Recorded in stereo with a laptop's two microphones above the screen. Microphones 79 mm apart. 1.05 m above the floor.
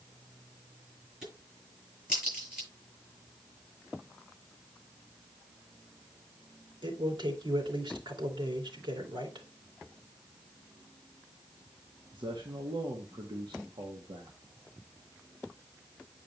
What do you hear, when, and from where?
1.2 s a crack: 10° right (ahead or behind), 7 m
6.8 s a man speaking: 80° right, 2.5 m
12.1 s a man speaking: 75° right (ahead or behind), 1.5 m